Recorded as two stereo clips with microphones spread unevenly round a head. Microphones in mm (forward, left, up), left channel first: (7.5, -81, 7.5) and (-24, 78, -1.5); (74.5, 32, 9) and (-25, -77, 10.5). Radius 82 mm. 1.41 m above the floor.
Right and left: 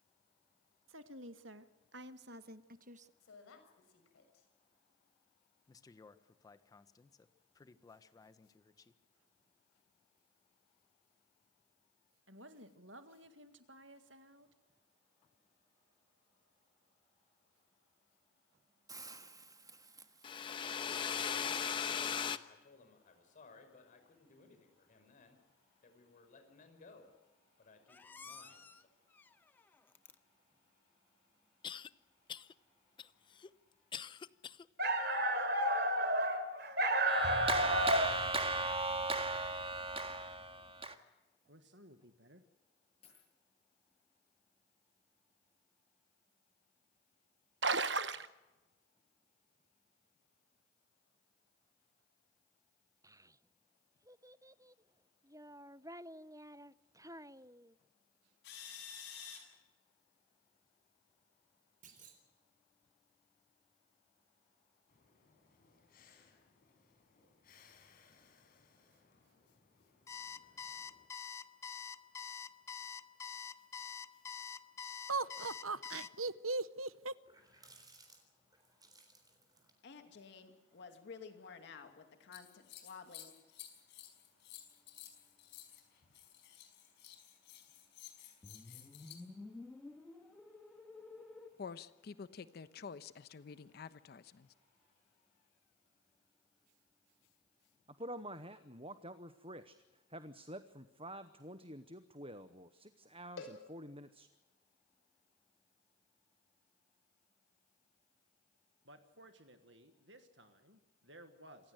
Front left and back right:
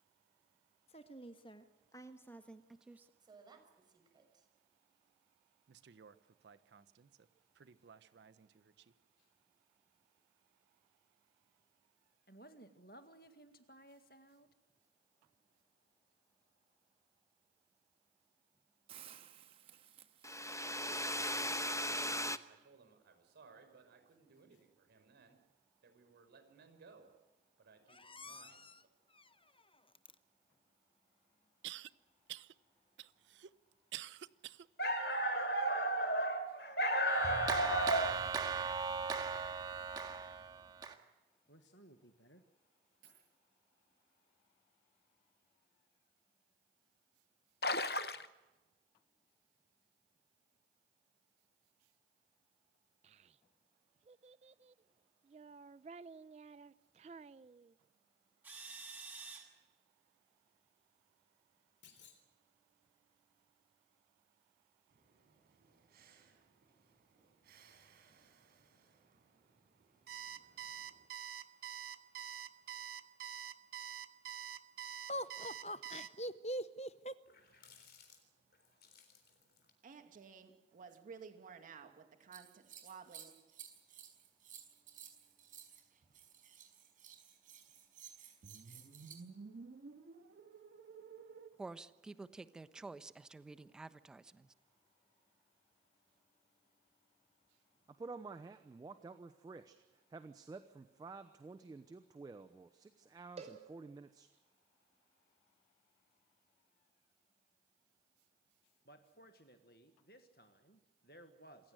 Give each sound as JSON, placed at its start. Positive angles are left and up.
{"t": 0.9, "sound": "a woman speaking", "azimuth_deg": 105, "distance_m": 1.8}
{"t": 3.2, "sound": "a woman speaking", "azimuth_deg": -70, "distance_m": 6.5}
{"t": 5.7, "sound": "a man speaking", "azimuth_deg": -150, "distance_m": 1.4}
{"t": 12.3, "sound": "a woman speaking", "azimuth_deg": 85, "distance_m": 1.9}
{"t": 18.9, "sound": "a hiss", "azimuth_deg": 170, "distance_m": 1.3}
{"t": 20.2, "sound": "a hair dryer", "azimuth_deg": -20, "distance_m": 0.9}
{"t": 22.5, "sound": "a man speaking", "azimuth_deg": -120, "distance_m": 5.5}
{"t": 27.9, "sound": "a squeak", "azimuth_deg": -5, "distance_m": 0.8}
{"t": 31.6, "sound": "a cough", "azimuth_deg": -140, "distance_m": 0.8}
{"t": 34.8, "sound": "a dog barking", "azimuth_deg": 75, "distance_m": 2.5}
{"t": 37.1, "sound": "a clap", "azimuth_deg": 160, "distance_m": 1.6}
{"t": 41.5, "sound": "a man speaking", "azimuth_deg": 75, "distance_m": 1.2}
{"t": 43.0, "sound": "a dropped coin", "azimuth_deg": -135, "distance_m": 10.0}
{"t": 47.6, "sound": "a splash", "azimuth_deg": 80, "distance_m": 0.8}
{"t": 53.0, "sound": "a child speaking", "azimuth_deg": 175, "distance_m": 0.6}
{"t": 58.4, "sound": "a drill", "azimuth_deg": -55, "distance_m": 7.5}
{"t": 61.8, "sound": "a clunk", "azimuth_deg": 55, "distance_m": 3.5}
{"t": 64.9, "sound": "breathing", "azimuth_deg": -115, "distance_m": 5.5}
{"t": 70.1, "sound": "an alarm clock", "azimuth_deg": -150, "distance_m": 1.2}
{"t": 75.1, "sound": "laughter", "azimuth_deg": 105, "distance_m": 0.7}
{"t": 77.2, "sound": "a running tap", "azimuth_deg": 30, "distance_m": 4.0}
{"t": 79.8, "sound": "a woman speaking", "azimuth_deg": -100, "distance_m": 2.5}
{"t": 82.3, "sound": "scissors", "azimuth_deg": -100, "distance_m": 5.5}
{"t": 88.4, "sound": "a whoosh", "azimuth_deg": -165, "distance_m": 1.9}
{"t": 91.6, "sound": "a woman speaking", "azimuth_deg": -45, "distance_m": 1.1}
{"t": 97.9, "sound": "a man speaking", "azimuth_deg": 160, "distance_m": 0.9}
{"t": 103.4, "sound": "a cowbell", "azimuth_deg": -85, "distance_m": 5.0}
{"t": 108.8, "sound": "a man speaking", "azimuth_deg": 80, "distance_m": 1.5}